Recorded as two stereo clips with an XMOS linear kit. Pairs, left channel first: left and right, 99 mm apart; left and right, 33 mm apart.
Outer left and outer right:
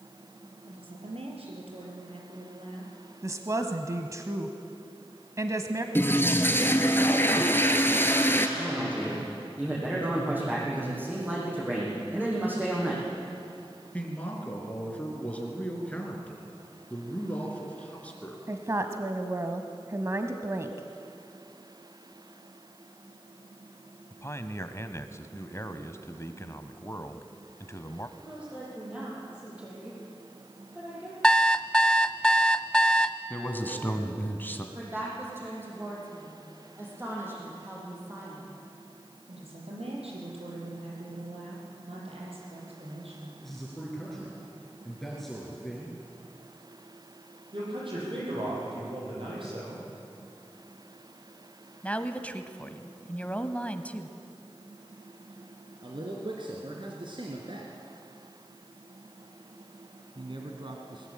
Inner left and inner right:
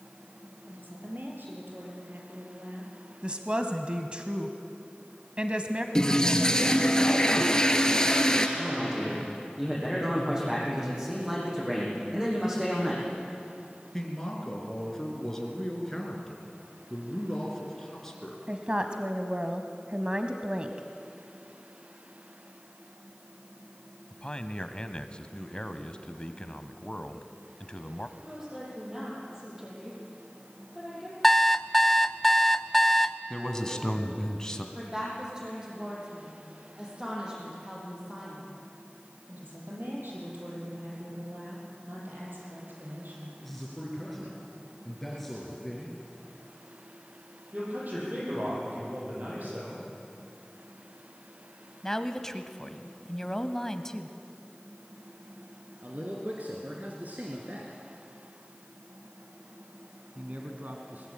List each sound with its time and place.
0.7 s a woman speaking: 75° right (ahead or behind), 5 m
3.2 s a woman speaking: 35° right (ahead or behind), 1.2 m
6.0 s a toilet flushing: 20° left (ahead or behind), 1.6 m
8.6 s a man speaking: 20° right (ahead or behind), 9 m
13.9 s a man speaking: 15° left (ahead or behind), 3.5 m
18.5 s a woman speaking: 30° right (ahead or behind), 1.1 m
24.1 s a man speaking: 30° left (ahead or behind), 1.1 m
28.2 s a woman speaking: 10° right (ahead or behind), 8 m
31.2 s an alarm clock: 10° left (ahead or behind), 0.6 m
33.3 s a man speaking: 20° left (ahead or behind), 1.7 m
34.8 s a woman speaking: 25° right (ahead or behind), 7.5 m
39.3 s a woman speaking: 80° right, 7 m
43.4 s a man speaking: 5° left (ahead or behind), 4.5 m
47.5 s a man speaking: 60° right (ahead or behind), 9 m
51.8 s a woman speaking: 15° left (ahead or behind), 1.0 m
55.8 s a man speaking: 55° right (ahead or behind), 2.5 m
60.1 s a man speaking: 55° right (ahead or behind), 1.9 m